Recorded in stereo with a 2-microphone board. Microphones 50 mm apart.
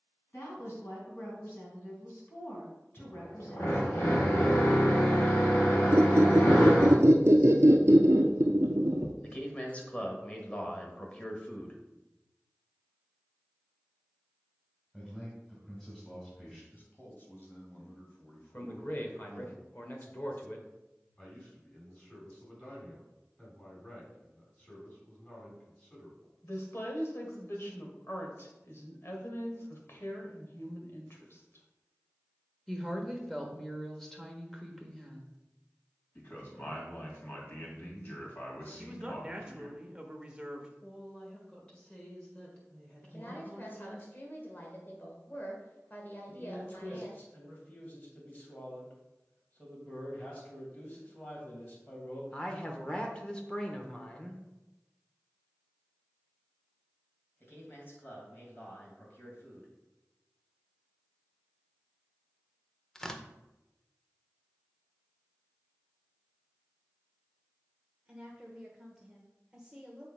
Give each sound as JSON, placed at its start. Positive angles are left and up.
{"t": 0.3, "sound": "a woman speaking", "side_deg": 50, "distance_m": 3.0}
{"t": 3.0, "sound": "a drill", "side_deg": 60, "distance_m": 3.0}
{"t": 5.9, "sound": "a squeak", "side_deg": -70, "distance_m": 0.9}
{"t": 9.2, "sound": "a man speaking", "side_deg": 25, "distance_m": 1.4}
{"t": 14.9, "sound": "a man speaking", "side_deg": 15, "distance_m": 2.5}
{"t": 16.7, "sound": "a man speaking", "side_deg": 40, "distance_m": 2.5}
{"t": 18.5, "sound": "a man speaking", "side_deg": 40, "distance_m": 1.3}
{"t": 21.2, "sound": "a man speaking", "side_deg": 35, "distance_m": 4.0}
{"t": 26.4, "sound": "a woman speaking", "side_deg": 55, "distance_m": 1.6}
{"t": 32.7, "sound": "a woman speaking", "side_deg": 5, "distance_m": 1.2}
{"t": 36.1, "sound": "a man speaking", "side_deg": 45, "distance_m": 2.5}
{"t": 38.8, "sound": "a man speaking", "side_deg": -15, "distance_m": 0.9}
{"t": 40.8, "sound": "a woman speaking", "side_deg": 20, "distance_m": 1.8}
{"t": 43.0, "sound": "a woman speaking", "side_deg": 40, "distance_m": 1.4}
{"t": 46.3, "sound": "a man speaking", "side_deg": 40, "distance_m": 3.0}
{"t": 52.3, "sound": "a man speaking", "side_deg": 20, "distance_m": 0.9}
{"t": 57.4, "sound": "a man speaking", "side_deg": 45, "distance_m": 2.5}
{"t": 63.0, "sound": "tearing paper", "side_deg": 10, "distance_m": 0.6}
{"t": 68.1, "sound": "a woman speaking", "side_deg": -5, "distance_m": 1.3}